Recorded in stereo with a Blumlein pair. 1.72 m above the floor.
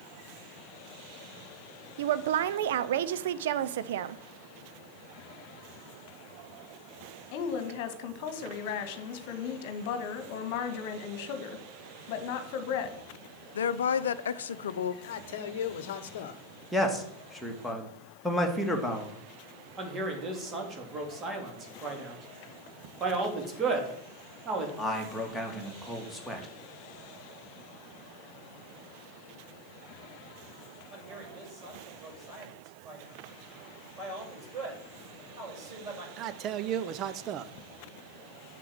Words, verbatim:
You were blindly, outrageously jealous of him. England has compulsory rations for meat and butter, or margarine and sugar, but not for bread. Thereby that execrable... I tell you, it was hot stuff. Yes, she replied, but my feet are bound. On hearing this, Sancho broke silence and cried out, by all that's good, how it... I broke out in a cold sweat. On hearing this, Sancho broke silence and cried out, by all that's good, how it soon let my... I tell you, it was hot stuff.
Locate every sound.
2.0 s a woman speaking: 55° right, 0.8 m
7.3 s a woman speaking: 45° left, 1.7 m
13.6 s a woman speaking: 65° left, 0.6 m
15.0 s a man speaking: 55° left, 1.1 m
16.7 s a man speaking: 5° left, 2 m
19.8 s a man speaking: 20° right, 3.5 m
24.8 s a man speaking: straight ahead, 3 m
30.9 s a man speaking: 35° right, 7 m
36.2 s a man speaking: 35° right, 0.8 m